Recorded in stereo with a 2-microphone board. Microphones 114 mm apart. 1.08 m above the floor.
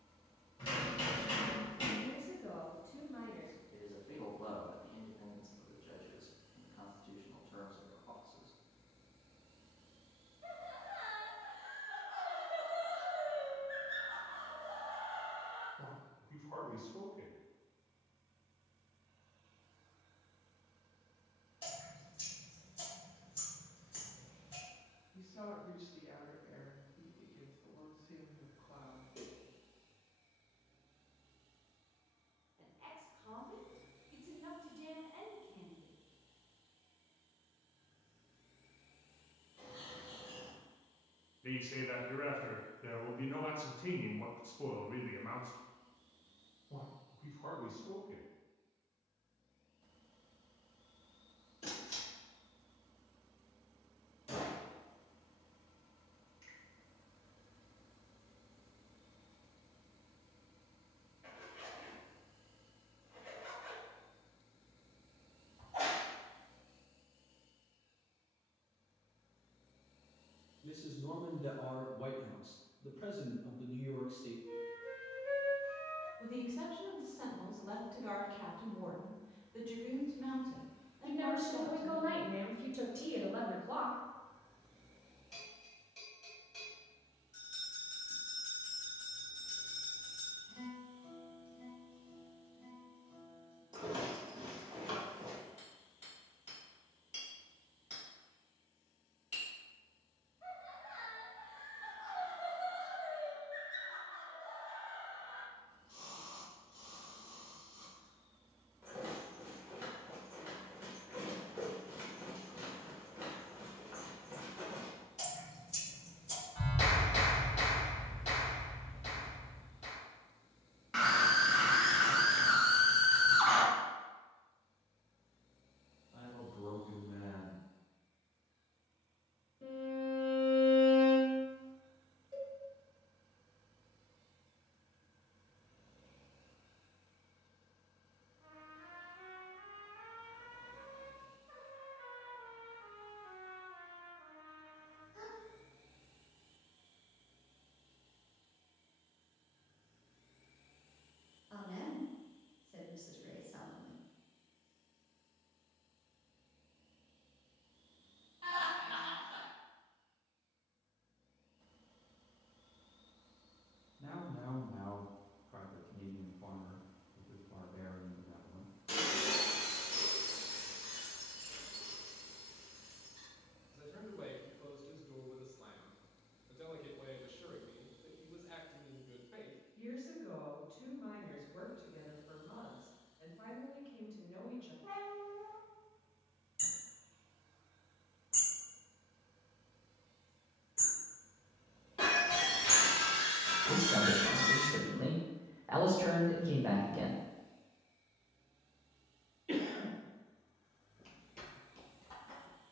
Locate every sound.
0.6 s hammering: 45° left (ahead or behind), 1.1 m
2.0 s a woman speaking: 20° left (ahead or behind), 0.6 m
3.7 s a man speaking: 50° left (ahead or behind), 1.6 m
10.4 s laughter: 70° right (ahead or behind), 0.9 m
15.8 s a man speaking: 40° left (ahead or behind), 1.4 m
21.6 s dripping: 50° left (ahead or behind), 1.5 m
25.1 s a woman speaking: 65° left (ahead or behind), 1.1 m
29.2 s a snare drum: 80° left, 1.3 m
32.6 s a woman speaking: 65° right (ahead or behind), 0.7 m
39.6 s a bird: 50° left (ahead or behind), 1.3 m
41.4 s a man speaking: 20° left (ahead or behind), 0.5 m
46.7 s a man speaking: 65° left (ahead or behind), 1.2 m
51.6 s a camera shutter: 75° left (ahead or behind), 1.3 m
54.3 s a gunshot: 60° left (ahead or behind), 0.8 m
56.4 s a finger snap: 45° left (ahead or behind), 1.4 m
61.2 s a zipper: 15° right (ahead or behind), 0.7 m
65.6 s a crack: 70° right (ahead or behind), 0.8 m
70.6 s a man speaking: 60° left (ahead or behind), 0.9 m
74.4 s a flute: 15° right (ahead or behind), 1.1 m
76.2 s a woman speaking: 15° right (ahead or behind), 1.0 m
81.0 s a woman speaking: 25° right (ahead or behind), 0.7 m
85.3 s a bell: centre (ahead or behind), 1.2 m
87.3 s a bell: 85° left, 1.0 m
90.5 s a guitar: 10° right (ahead or behind), 0.6 m
93.7 s a rattle: 40° right (ahead or behind), 0.6 m
95.6 s hammering: 70° left (ahead or behind), 1.5 m
100.4 s laughter: 30° left (ahead or behind), 0.8 m
105.6 s a splash: 45° left (ahead or behind), 1.4 m
108.8 s a rattle: 20° right (ahead or behind), 0.8 m
115.2 s dripping: 85° left, 1.2 m
116.5 s a clap: 65° left (ahead or behind), 1.2 m
120.9 s a scream: 5° left (ahead or behind), 0.6 m
126.1 s a man speaking: 70° left (ahead or behind), 1.5 m
129.6 s a violin: 55° left (ahead or behind), 0.8 m
132.3 s a cowbell: 40° right (ahead or behind), 0.9 m
138.4 s a trumpet: 50° right (ahead or behind), 0.5 m
145.1 s a gasp: 60° left (ahead or behind), 1.5 m
151.5 s a woman speaking: 10° left (ahead or behind), 1.0 m
158.4 s laughter: 55° right (ahead or behind), 0.7 m
164.0 s a man speaking: 40° left (ahead or behind), 0.5 m
168.9 s dishes clattering: 60° left (ahead or behind), 0.7 m
173.7 s a man speaking: 5° left (ahead or behind), 0.6 m
179.8 s a woman speaking: 70° left (ahead or behind), 1.6 m
184.8 s a cat meowing: 55° left (ahead or behind), 1.7 m
186.6 s hammering: 55° left (ahead or behind), 1.2 m
192.0 s breaking glass: 55° left (ahead or behind), 1.6 m
193.7 s a man speaking: 20° right (ahead or behind), 0.6 m
199.5 s a cough: 70° right (ahead or behind), 0.9 m
201.0 s footsteps: 5° right (ahead or behind), 1.1 m; by 202.6 s 45° left (ahead or behind), 1.6 m